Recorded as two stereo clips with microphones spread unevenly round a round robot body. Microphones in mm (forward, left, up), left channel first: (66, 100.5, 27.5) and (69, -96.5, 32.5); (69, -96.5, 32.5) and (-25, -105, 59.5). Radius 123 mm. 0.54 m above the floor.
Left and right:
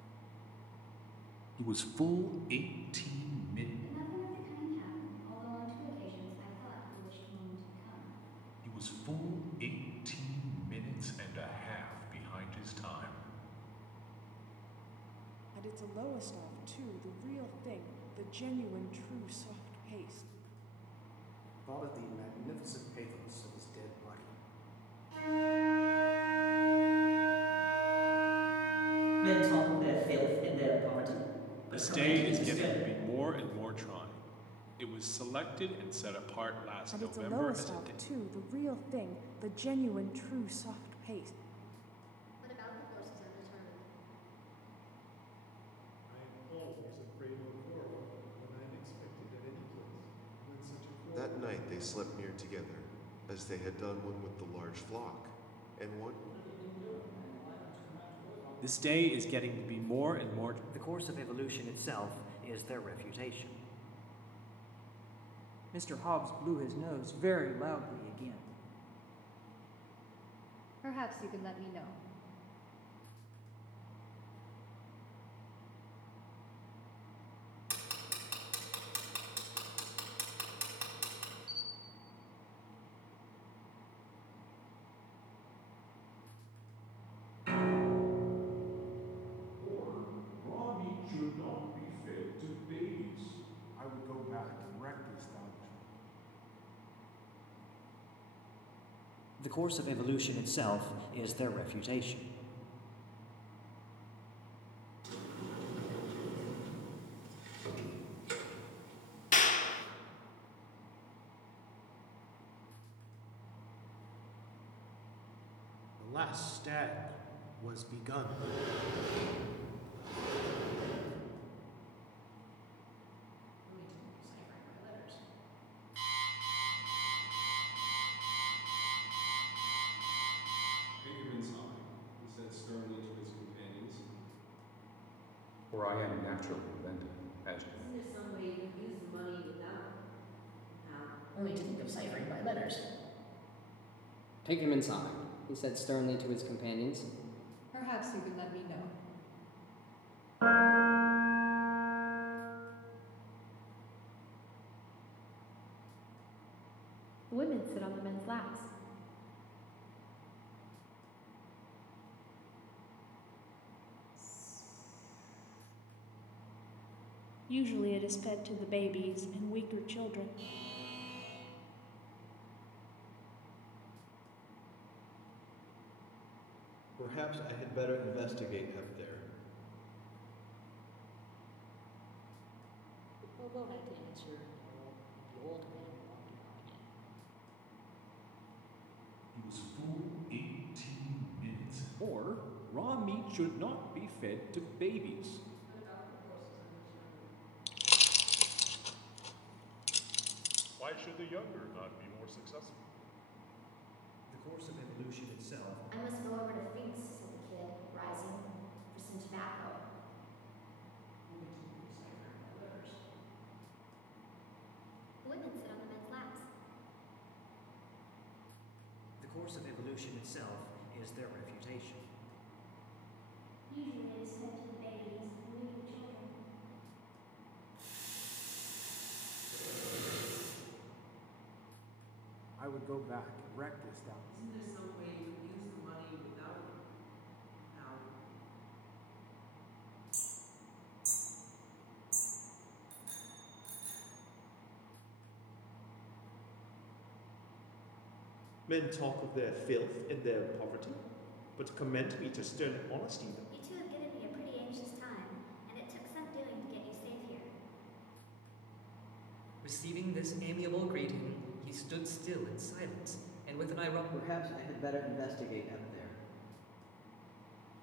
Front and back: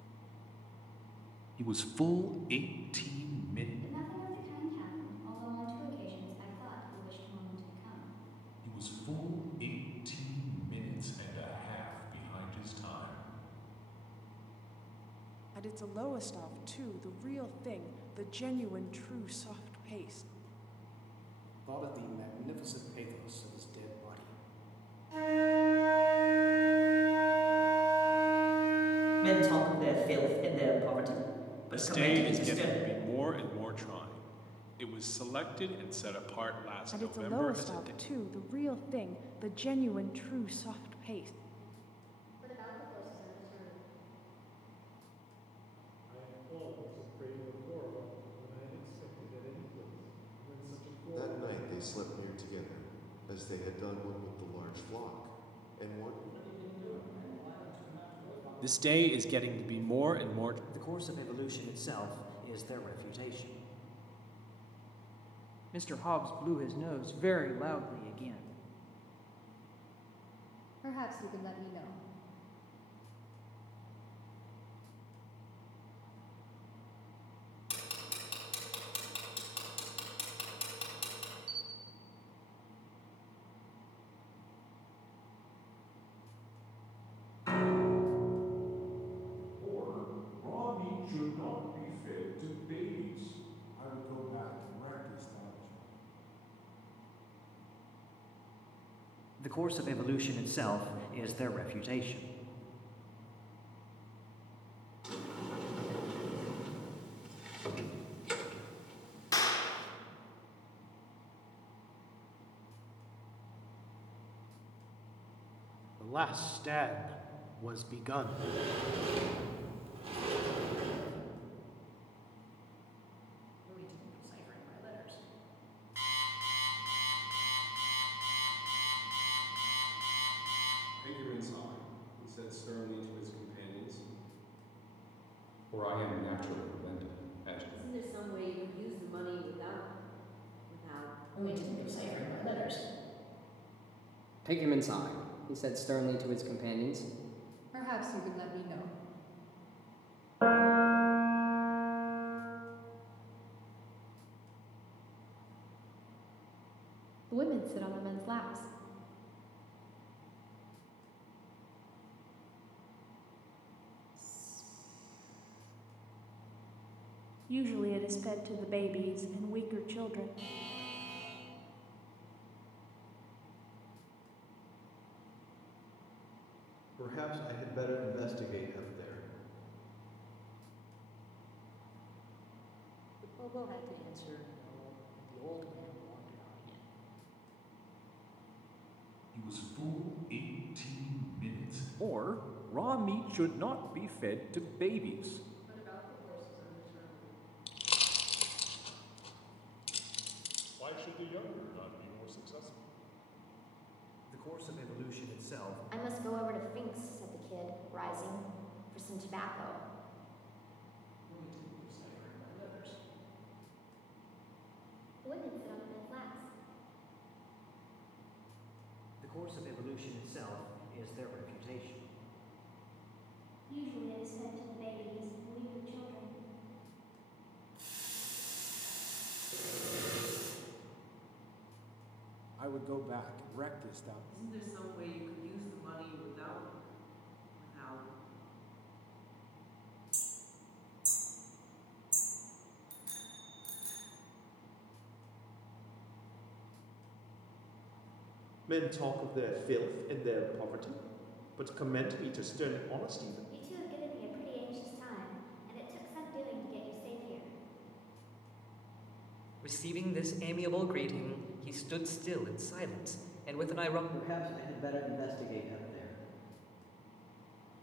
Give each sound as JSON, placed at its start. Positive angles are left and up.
{"t": 1.6, "sound": "a man speaking", "azimuth_deg": 90, "distance_m": 0.7}
{"t": 3.8, "sound": "a woman speaking", "azimuth_deg": -135, "distance_m": 6.0}
{"t": 8.6, "sound": "a man speaking", "azimuth_deg": 5, "distance_m": 2.5}
{"t": 15.6, "sound": "a woman speaking", "azimuth_deg": -60, "distance_m": 1.0}
{"t": 21.7, "sound": "a man speaking", "azimuth_deg": 165, "distance_m": 1.5}
{"t": 25.1, "sound": "a flute", "azimuth_deg": -115, "distance_m": 4.5}
{"t": 29.2, "sound": "a man speaking", "azimuth_deg": -85, "distance_m": 6.5}
{"t": 31.7, "sound": "a man speaking", "azimuth_deg": -5, "distance_m": 1.1}
{"t": 36.9, "sound": "a woman speaking", "azimuth_deg": -20, "distance_m": 0.6}
{"t": 42.4, "sound": "a woman speaking", "azimuth_deg": 110, "distance_m": 1.8}
{"t": 46.1, "sound": "a man speaking", "azimuth_deg": 105, "distance_m": 1.7}
{"t": 51.1, "sound": "a man speaking", "azimuth_deg": 5, "distance_m": 1.4}
{"t": 56.2, "sound": "a man speaking", "azimuth_deg": 160, "distance_m": 3.0}
{"t": 58.6, "sound": "a man speaking", "azimuth_deg": -155, "distance_m": 0.6}
{"t": 60.7, "sound": "a man speaking", "azimuth_deg": 10, "distance_m": 1.3}
{"t": 65.7, "sound": "a woman speaking", "azimuth_deg": -20, "distance_m": 0.7}
{"t": 70.8, "sound": "a woman speaking", "azimuth_deg": 10, "distance_m": 0.9}
{"t": 77.7, "sound": "ticking", "azimuth_deg": -10, "distance_m": 4.5}
{"t": 81.5, "sound": "a camera shutter", "azimuth_deg": -160, "distance_m": 2.0}
{"t": 87.5, "sound": "a piano", "azimuth_deg": -50, "distance_m": 4.0}
{"t": 89.6, "sound": "a man speaking", "azimuth_deg": -105, "distance_m": 4.5}
{"t": 93.8, "sound": "a man speaking", "azimuth_deg": 5, "distance_m": 3.5}
{"t": 99.4, "sound": "a man speaking", "azimuth_deg": 50, "distance_m": 1.0}
{"t": 105.0, "sound": "a sliding door", "azimuth_deg": -85, "distance_m": 1.8}
{"t": 109.3, "sound": "a clap", "azimuth_deg": 45, "distance_m": 0.8}
{"t": 116.0, "sound": "a man speaking", "azimuth_deg": -85, "distance_m": 1.4}
{"t": 118.2, "sound": "a sliding door", "azimuth_deg": -160, "distance_m": 2.0}
{"t": 123.7, "sound": "a man speaking", "azimuth_deg": -105, "distance_m": 5.5}
{"t": 126.0, "sound": "an alarm clock", "azimuth_deg": -110, "distance_m": 5.0}
{"t": 131.0, "sound": "a man speaking", "azimuth_deg": -120, "distance_m": 7.0}
{"t": 135.7, "sound": "a man speaking", "azimuth_deg": 20, "distance_m": 2.5}
{"t": 137.7, "sound": "a woman speaking", "azimuth_deg": -140, "distance_m": 2.0}
{"t": 141.3, "sound": "a man speaking", "azimuth_deg": 25, "distance_m": 3.0}
{"t": 144.4, "sound": "a man speaking", "azimuth_deg": 130, "distance_m": 0.7}
{"t": 147.7, "sound": "a woman speaking", "azimuth_deg": 135, "distance_m": 1.4}
{"t": 150.4, "sound": "a piano", "azimuth_deg": -105, "distance_m": 4.0}
{"t": 157.3, "sound": "a woman speaking", "azimuth_deg": 160, "distance_m": 0.9}
{"t": 164.2, "sound": "whispering", "azimuth_deg": 160, "distance_m": 0.9}
{"t": 167.5, "sound": "a woman speaking", "azimuth_deg": 110, "distance_m": 0.7}
{"t": 170.4, "sound": "a buzzer", "azimuth_deg": -90, "distance_m": 5.0}
{"t": 177.0, "sound": "a man speaking", "azimuth_deg": 40, "distance_m": 1.8}
{"t": 183.2, "sound": "a man speaking", "azimuth_deg": -30, "distance_m": 2.0}
{"t": 189.3, "sound": "a man speaking", "azimuth_deg": -100, "distance_m": 6.0}
{"t": 192.0, "sound": "a man speaking", "azimuth_deg": -95, "distance_m": 0.7}
{"t": 195.7, "sound": "a woman speaking", "azimuth_deg": -105, "distance_m": 7.0}
{"t": 197.7, "sound": "a pop", "azimuth_deg": 30, "distance_m": 0.7}
{"t": 200.8, "sound": "a man speaking", "azimuth_deg": 5, "distance_m": 1.8}
{"t": 204.3, "sound": "a man speaking", "azimuth_deg": -55, "distance_m": 2.0}
{"t": 205.9, "sound": "a woman speaking", "azimuth_deg": -85, "distance_m": 1.9}
{"t": 211.3, "sound": "a man speaking", "azimuth_deg": -140, "distance_m": 6.0}
{"t": 215.2, "sound": "a woman speaking", "azimuth_deg": 100, "distance_m": 2.0}
{"t": 219.2, "sound": "a man speaking", "azimuth_deg": 95, "distance_m": 1.6}
{"t": 223.7, "sound": "a woman speaking", "azimuth_deg": -95, "distance_m": 4.5}
{"t": 227.8, "sound": "a running tap", "azimuth_deg": -135, "distance_m": 5.0}
{"t": 229.5, "sound": "sawing", "azimuth_deg": -115, "distance_m": 5.5}
{"t": 232.6, "sound": "a man speaking", "azimuth_deg": -170, "distance_m": 0.8}
{"t": 234.3, "sound": "a woman speaking", "azimuth_deg": -95, "distance_m": 5.5}
{"t": 240.1, "sound": "hammering", "azimuth_deg": -135, "distance_m": 5.5}
{"t": 242.9, "sound": "a bicycle bell", "azimuth_deg": -135, "distance_m": 3.5}
{"t": 248.7, "sound": "a man speaking", "azimuth_deg": 135, "distance_m": 1.0}
{"t": 253.5, "sound": "a woman speaking", "azimuth_deg": 85, "distance_m": 2.5}
{"t": 259.6, "sound": "a man speaking", "azimuth_deg": -70, "distance_m": 1.9}
{"t": 264.1, "sound": "a man speaking", "azimuth_deg": 30, "distance_m": 1.4}